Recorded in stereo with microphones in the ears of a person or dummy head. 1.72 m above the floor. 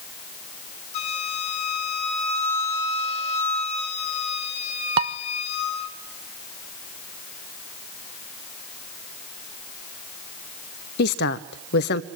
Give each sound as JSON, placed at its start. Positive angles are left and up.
{"t": 0.9, "sound": "a flute", "side_deg": 35, "distance_m": 2.5}
{"t": 5.0, "sound": "dishes clattering", "side_deg": -20, "distance_m": 0.7}
{"t": 11.0, "sound": "a woman speaking", "side_deg": 60, "distance_m": 0.9}